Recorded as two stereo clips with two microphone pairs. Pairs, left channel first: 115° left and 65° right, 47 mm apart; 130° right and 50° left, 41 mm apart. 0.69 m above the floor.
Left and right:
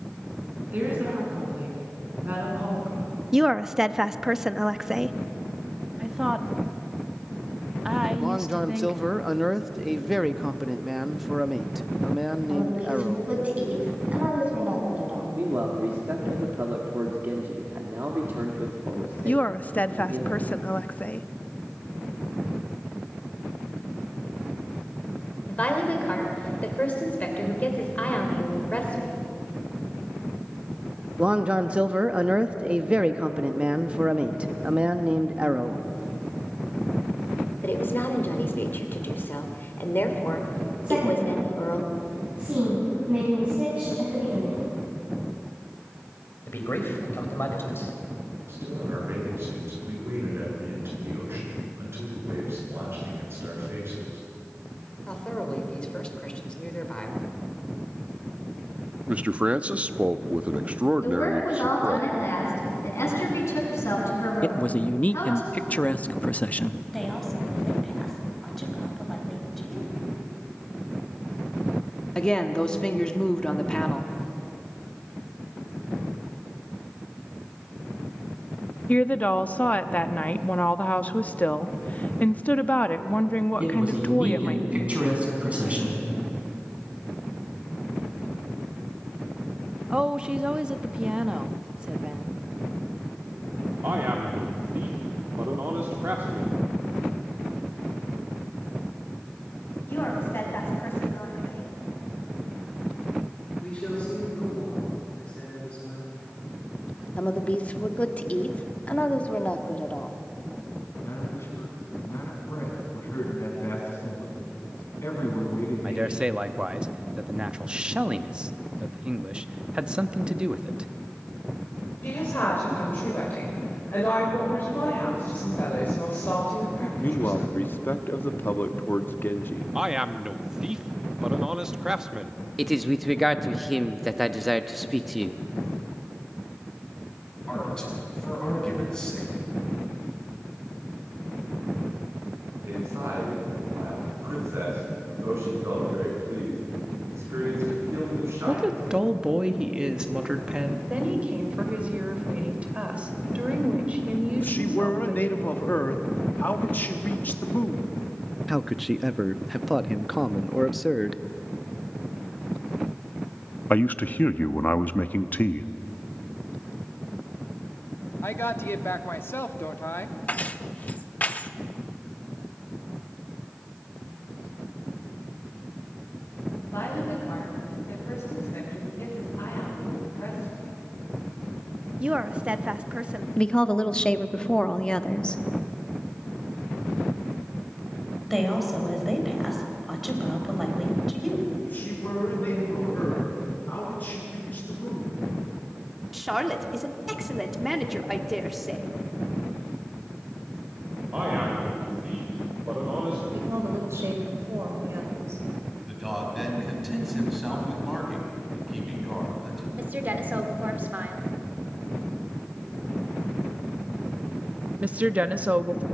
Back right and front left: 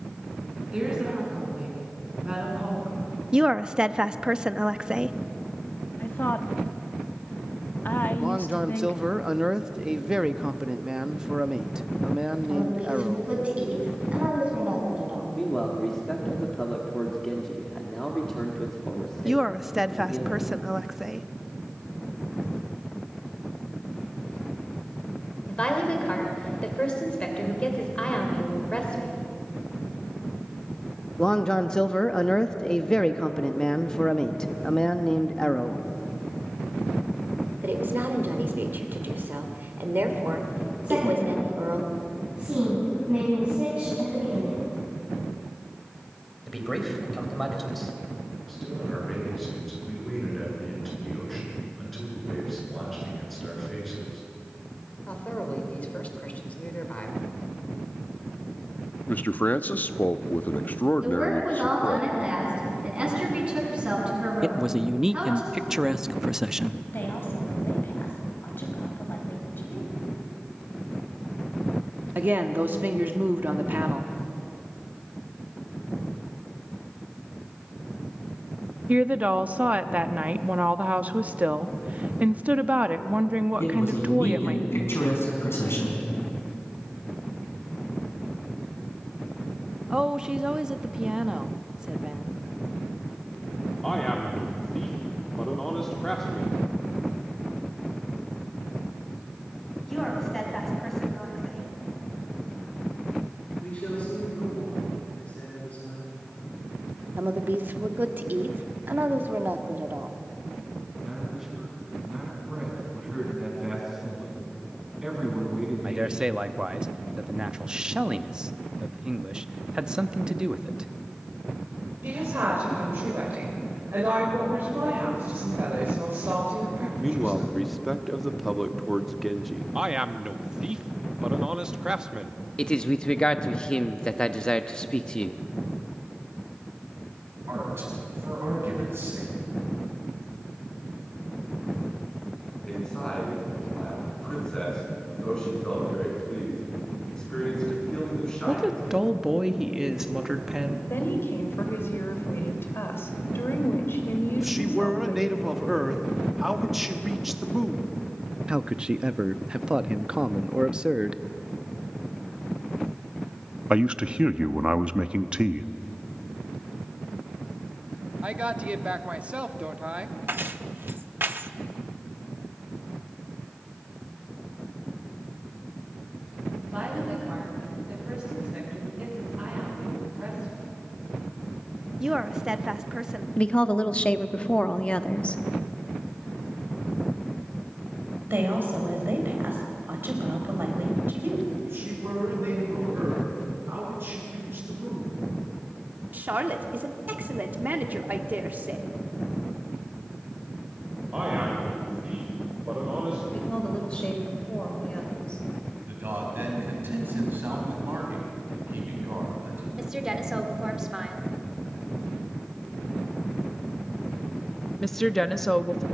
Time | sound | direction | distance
0.7 | a woman speaking | 20° right | 6 m
3.3 | a woman speaking | 5° left | 0.5 m
6.0 | a woman speaking | 140° right | 0.9 m
8.2 | a man speaking | 15° left | 0.6 m
12.5 | a woman speaking | 5° right | 5.5 m
15.3 | a man speaking | 55° right | 1.7 m
19.2 | a woman speaking | 130° left | 0.5 m
25.5 | a woman speaking | 170° left | 2 m
31.2 | a man speaking | 80° right | 0.7 m
37.6 | a woman speaking | 80° left | 2.5 m
40.8 | a woman speaking | 10° right | 5.5 m
46.5 | a man speaking | 145° left | 3.5 m
48.5 | a man speaking | 40° right | 8.5 m
55.1 | a man speaking | straight behind | 3 m
59.1 | a man speaking | 115° right | 0.6 m
61.0 | a woman speaking | 110° left | 7.5 m
64.4 | a man speaking | 115° left | 0.5 m
66.9 | a woman speaking | 160° right | 4.5 m
72.2 | a woman speaking | 50° left | 1.2 m
78.9 | a woman speaking | 80° left | 0.7 m
83.6 | a man speaking | 125° right | 5 m
89.9 | a woman speaking | 10° right | 0.6 m
93.8 | a man speaking | 50° right | 1.5 m
99.9 | a woman speaking | 150° left | 5.5 m
103.6 | a man speaking | straight behind | 8.5 m
107.2 | a woman speaking | 65° left | 1.5 m
111.0 | a man speaking | 130° left | 6 m
115.8 | a man speaking | 10° right | 0.7 m
122.0 | a woman speaking | 70° left | 3.5 m
127.0 | a man speaking | 140° left | 1.0 m
129.8 | a man speaking | straight ahead | 0.7 m
132.6 | a man speaking | 155° right | 0.5 m
137.5 | a man speaking | 40° left | 7.5 m
142.7 | a man speaking | 55° right | 8.5 m
148.5 | a woman speaking | 15° right | 0.9 m
150.9 | a woman speaking | 125° right | 2.5 m
154.4 | a man speaking | 135° left | 1.4 m
158.5 | a man speaking | 25° left | 0.5 m
163.7 | a man speaking | 95° left | 0.6 m
168.2 | a woman speaking | 100° left | 1.0 m
170.3 | keys jangling | 65° left | 0.7 m
176.6 | a woman speaking | 110° left | 6.5 m
182.0 | a woman speaking | 15° right | 0.8 m
183.4 | a woman speaking | straight behind | 0.8 m
188.3 | a woman speaking | 20° left | 4 m
191.6 | a man speaking | 65° left | 7.5 m
196.1 | a woman speaking | 20° left | 1.6 m
201.1 | a man speaking | 10° right | 3.5 m
203.3 | a woman speaking | 65° right | 3 m
205.8 | a man speaking | 20° left | 4 m
209.8 | a woman speaking | 20° right | 2 m
214.8 | a woman speaking | 50° right | 0.6 m